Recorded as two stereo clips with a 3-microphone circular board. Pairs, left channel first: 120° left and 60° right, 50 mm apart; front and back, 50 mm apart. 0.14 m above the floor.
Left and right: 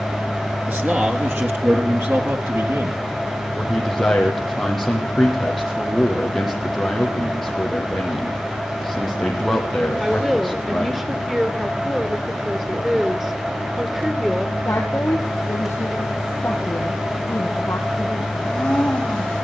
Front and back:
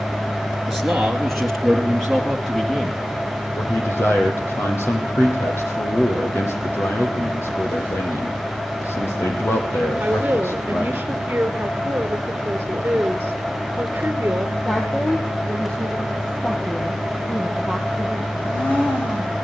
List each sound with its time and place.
0.7 s a man speaking: 95° right, 2.5 m; by 3.0 s 80° right, 5 m
3.6 s a man speaking: 35° left, 4.5 m
10.0 s a woman speaking: 130° right, 1.8 m
14.7 s a woman speaking: 70° left, 3.5 m
18.4 s a blender: 50° left, 6.5 m